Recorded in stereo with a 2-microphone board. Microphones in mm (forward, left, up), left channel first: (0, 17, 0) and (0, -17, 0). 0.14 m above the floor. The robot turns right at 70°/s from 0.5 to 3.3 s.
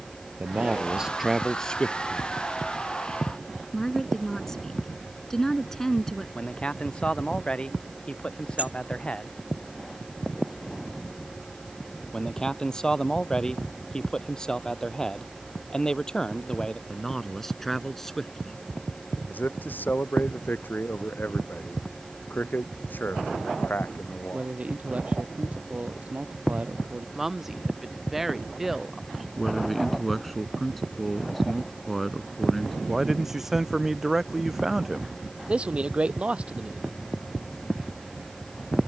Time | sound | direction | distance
0.4 | a man speaking | 60° right | ?
3.7 | a woman speaking | 15° left (ahead or behind) | ?
6.3 | a man speaking | 30° left (ahead or behind) | ?
8.6 | keys jangling | 40° right (ahead or behind) | ?
12.1 | a man speaking | 20° left (ahead or behind) | ?
16.9 | a man speaking | 10° left (ahead or behind) | ?
19.3 | a man speaking | 65° left (ahead or behind) | ?
24.3 | a man speaking | 45° right (ahead or behind) | ?
27.1 | a woman speaking | 10° right (ahead or behind) | ?
29.4 | a man speaking | 5° left (ahead or behind) | ?
32.9 | a man speaking | 10° right (ahead or behind) | ?
35.5 | a man speaking | 35° right (ahead or behind) | ?